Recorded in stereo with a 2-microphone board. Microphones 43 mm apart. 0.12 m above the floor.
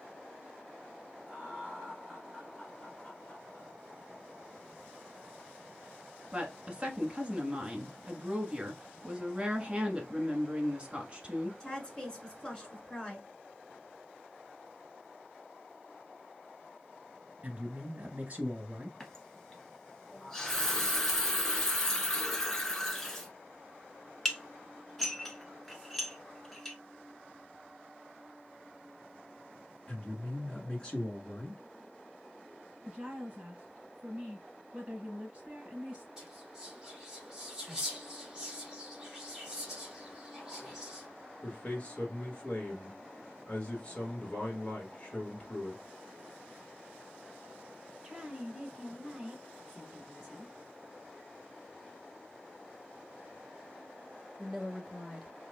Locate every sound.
1.3 s laughter: 10° right (ahead or behind), 1.4 m; by 3.8 s 45° left (ahead or behind), 1.4 m
6.3 s a woman speaking: 25° right (ahead or behind), 1.2 m
11.6 s a woman speaking: 15° left (ahead or behind), 1.3 m
17.4 s a man speaking: 35° right (ahead or behind), 1.3 m
19.0 s a running tap: 10° left (ahead or behind), 1.0 m
24.2 s dishes clattering: 10° left (ahead or behind), 0.8 m
29.9 s a man speaking: 15° left (ahead or behind), 1.5 m
32.9 s a woman speaking: 25° right (ahead or behind), 2.5 m
36.2 s whispering: 15° right (ahead or behind), 2.5 m
41.4 s a man speaking: 30° left (ahead or behind), 1.8 m
48.0 s a woman speaking: 15° right (ahead or behind), 1.3 m
54.4 s a woman speaking: 5° right (ahead or behind), 1.8 m